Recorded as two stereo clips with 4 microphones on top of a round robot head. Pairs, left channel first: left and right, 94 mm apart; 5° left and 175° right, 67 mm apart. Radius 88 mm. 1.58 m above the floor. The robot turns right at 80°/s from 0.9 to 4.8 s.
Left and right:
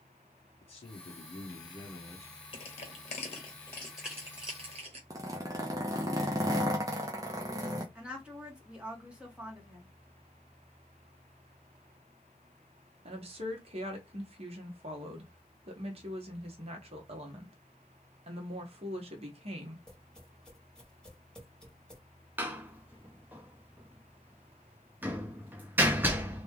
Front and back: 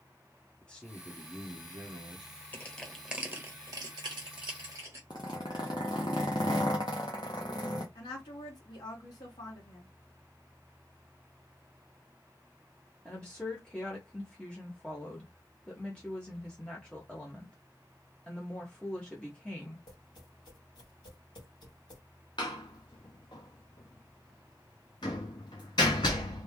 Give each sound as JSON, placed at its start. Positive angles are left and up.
{"t": 0.6, "sound": "a man speaking", "azimuth_deg": 80, "distance_m": 1.0}
{"t": 2.5, "sound": "crushing", "azimuth_deg": 65, "distance_m": 1.1}
{"t": 5.1, "sound": "a zipper", "azimuth_deg": -45, "distance_m": 0.7}
{"t": 8.0, "sound": "a woman speaking", "azimuth_deg": -10, "distance_m": 2.0}
{"t": 13.1, "sound": "a woman speaking", "azimuth_deg": -75, "distance_m": 1.2}
{"t": 19.9, "sound": "tapping", "azimuth_deg": 5, "distance_m": 2.0}
{"t": 22.4, "sound": "a door slam", "azimuth_deg": -25, "distance_m": 0.5}